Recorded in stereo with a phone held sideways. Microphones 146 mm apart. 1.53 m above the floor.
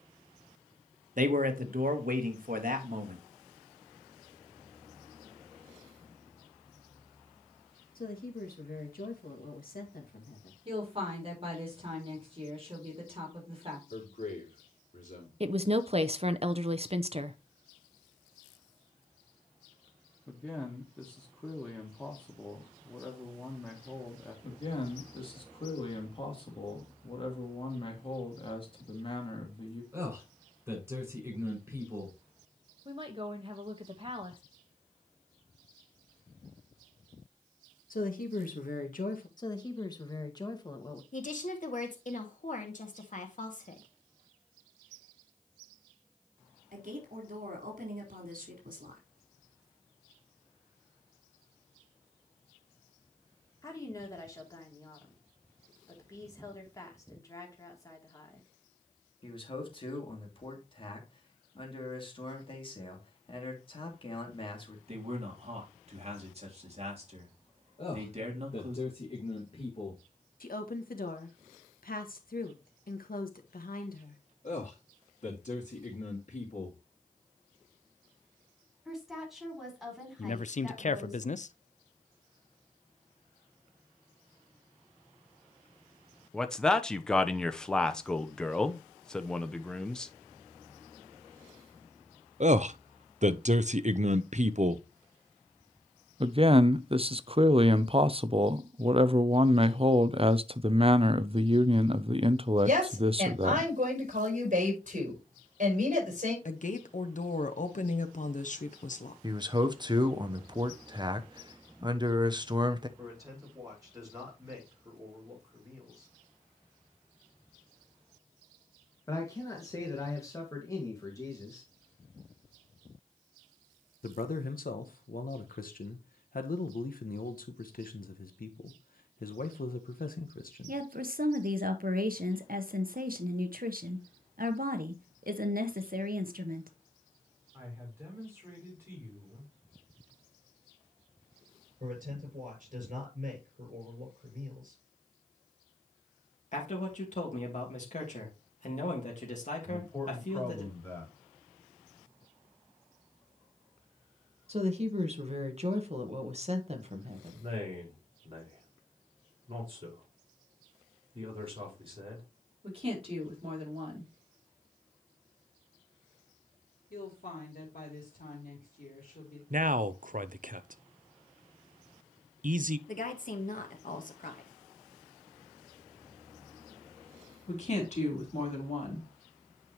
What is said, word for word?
They were at the door waiting for that moment. So the Hebrews were very joyful at what was sent them from heaven. You'll find that by this time next year, she'll be the top of the fact. Her grave resembles. It was no place for an elderly spinster. Again, this is clearly impossible, whatever one may hold. Again, this is clearly impossible, whatever one may hold as to the manner of the... Ugh, the dirty, ignorant people. We might go and have a look at the palace. So the Hebrews were very joyful. So the Hebrews were very joyful at what... The addition of the words in a horn justify a falsehood. A gate or door opening upon the street was locked. How do you know that I shall die in the autumn? But the bees held her fast and dragged her outside the hive. He was hove to on the port tack under a storm staysail, and her topgallant masts were... They were not hot to hazard such disaster. Oh, they dared not... The dirty, ignorant people. She opened the door, passed through it, and closed it behind her. Oh, the dirty, ignorant people. Her stature was of an height... You never seemed to care for business. "What's that you've got in your flask, old girl?" said one of the grooms. "Oh, the dirty, ignorant people." Again, this is clearly impossible, whatever one may hold as to the manner of the union of the intellect yes, to this or that. Yes, and I'm going to call you babe too, and mean it the same. A gate or door opening upon the street was locked. He was hove to on the port tack under a storm. Her attentive watch does not make her overlook her meals. But I cannot say that I have suffered any for Jesus. The brother himself, while not a Christian, had little belief in the old superstitions of his people. His wife was a professing Christian. Yet for some of these operations, as sensation and nutrition, our body is a necessary instrument. I have demonstrated to you. Her attentive watch does not make her overlook her meals. After what you told me about Miss Kircher, and knowing that you dislike her, I feel that, it... that... So the Hebrews were very joyful at what was sent them from heaven. Nay, nay, not so. The other softly said, "We can't do with more than one." You'll find that by this time next year she'll be... "Now," cried the captain. "Easy." The guide seemed not at all surprised. "We can't do with more than one."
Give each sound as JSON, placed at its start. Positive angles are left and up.
{"t": 1.2, "sound": "a man speaking", "side_deg": -65, "distance_m": 1.2}
{"t": 8.0, "sound": "a woman speaking", "side_deg": 85, "distance_m": 2.5}
{"t": 10.7, "sound": "a woman speaking", "side_deg": -40, "distance_m": 4.0}
{"t": 13.9, "sound": "a man speaking", "side_deg": 60, "distance_m": 3.5}
{"t": 15.4, "sound": "a woman speaking", "side_deg": -45, "distance_m": 0.6}
{"t": 20.3, "sound": "a man speaking", "side_deg": 10, "distance_m": 1.4}
{"t": 24.4, "sound": "a man speaking", "side_deg": 35, "distance_m": 2.5}
{"t": 29.9, "sound": "a man speaking", "side_deg": -20, "distance_m": 6.0}
{"t": 32.9, "sound": "a woman speaking", "side_deg": -35, "distance_m": 1.7}
{"t": 37.9, "sound": "a woman speaking", "side_deg": 75, "distance_m": 1.8}
{"t": 39.4, "sound": "a woman speaking", "side_deg": 30, "distance_m": 1.4}
{"t": 41.1, "sound": "a woman speaking", "side_deg": 60, "distance_m": 2.0}
{"t": 46.7, "sound": "a woman speaking", "side_deg": -70, "distance_m": 4.0}
{"t": 53.6, "sound": "a woman speaking", "side_deg": 25, "distance_m": 3.0}
{"t": 59.2, "sound": "a man speaking", "side_deg": 35, "distance_m": 2.5}
{"t": 64.9, "sound": "a man speaking", "side_deg": -45, "distance_m": 3.0}
{"t": 67.8, "sound": "a man speaking", "side_deg": 45, "distance_m": 2.0}
{"t": 70.4, "sound": "a woman speaking", "side_deg": 85, "distance_m": 1.6}
{"t": 74.4, "sound": "a man speaking", "side_deg": 60, "distance_m": 2.0}
{"t": 78.8, "sound": "a woman speaking", "side_deg": -5, "distance_m": 4.5}
{"t": 80.2, "sound": "a man speaking", "side_deg": 55, "distance_m": 0.5}
{"t": 86.3, "sound": "a man speaking", "side_deg": 5, "distance_m": 0.8}
{"t": 92.4, "sound": "a man speaking", "side_deg": -55, "distance_m": 0.6}
{"t": 96.2, "sound": "a man speaking", "side_deg": -40, "distance_m": 0.5}
{"t": 102.6, "sound": "a woman speaking", "side_deg": -60, "distance_m": 5.5}
{"t": 106.5, "sound": "a woman speaking", "side_deg": 60, "distance_m": 1.0}
{"t": 109.2, "sound": "a man speaking", "side_deg": -30, "distance_m": 0.9}
{"t": 113.0, "sound": "a man speaking", "side_deg": -25, "distance_m": 5.0}
{"t": 119.1, "sound": "a man speaking", "side_deg": 20, "distance_m": 1.9}
{"t": 124.0, "sound": "a man speaking", "side_deg": 80, "distance_m": 1.2}
{"t": 130.7, "sound": "a woman speaking", "side_deg": -80, "distance_m": 1.0}
{"t": 137.5, "sound": "a man speaking", "side_deg": -20, "distance_m": 4.0}
{"t": 141.8, "sound": "a man speaking", "side_deg": -65, "distance_m": 6.0}
{"t": 146.5, "sound": "a man speaking", "side_deg": 55, "distance_m": 3.0}
{"t": 149.7, "sound": "a man speaking", "side_deg": 15, "distance_m": 3.5}
{"t": 154.5, "sound": "a woman speaking", "side_deg": -45, "distance_m": 1.7}
{"t": 157.4, "sound": "a man speaking", "side_deg": -40, "distance_m": 5.0}
{"t": 162.6, "sound": "a woman speaking", "side_deg": -40, "distance_m": 4.5}
{"t": 166.9, "sound": "a woman speaking", "side_deg": 80, "distance_m": 3.0}
{"t": 169.5, "sound": "a man speaking", "side_deg": -65, "distance_m": 0.6}
{"t": 172.9, "sound": "a woman speaking", "side_deg": 65, "distance_m": 1.6}
{"t": 177.5, "sound": "a woman speaking", "side_deg": 50, "distance_m": 3.5}